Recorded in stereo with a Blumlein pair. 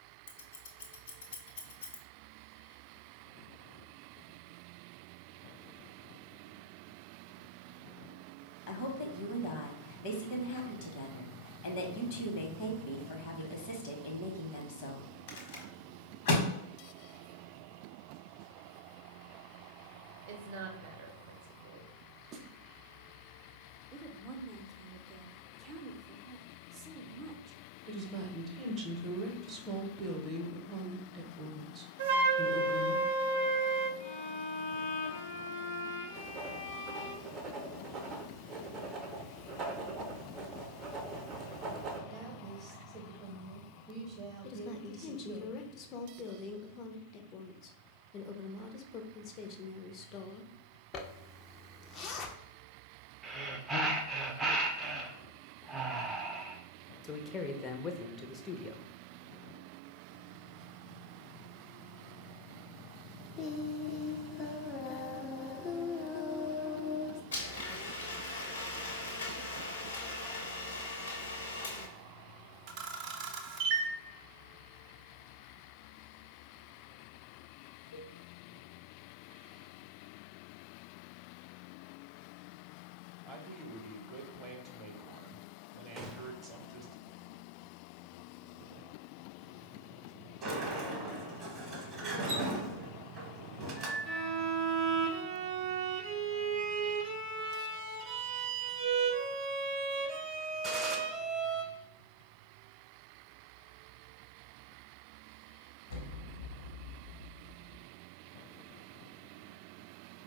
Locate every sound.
0.3 s scissors: 60° left, 0.8 m
8.7 s a woman speaking: 50° left, 1.0 m
15.3 s a rattle: 50° left, 1.0 m
20.3 s a woman speaking: 50° right, 0.8 m
22.3 s a snare drum: 30° right, 0.5 m
23.9 s a woman speaking: 25° right, 0.7 m
27.9 s a woman speaking: 25° right, 0.8 m
32.0 s a flute: 60° right, 0.5 m
34.0 s a violin: 55° left, 1.0 m
36.1 s writing: 25° right, 0.7 m
42.1 s a woman speaking: 30° right, 0.9 m
44.4 s a woman speaking: 35° left, 0.6 m
50.9 s a zipper: 30° left, 0.5 m
53.2 s breathing: 15° right, 0.6 m
57.0 s a man speaking: 20° left, 0.6 m
63.4 s singing: 20° left, 0.5 m
67.3 s a blender: 70° left, 1.1 m
72.7 s a camera shutter: 40° right, 0.6 m
77.9 s a cowbell: 65° left, 0.9 m
83.2 s a man speaking: 25° right, 0.9 m
86.0 s a gunshot: 25° right, 0.7 m
90.4 s a sliding door: 25° right, 0.9 m
94.1 s a violin: 45° right, 0.6 m
100.6 s a gunshot: 25° right, 0.8 m
105.9 s an explosion: 55° left, 1.1 m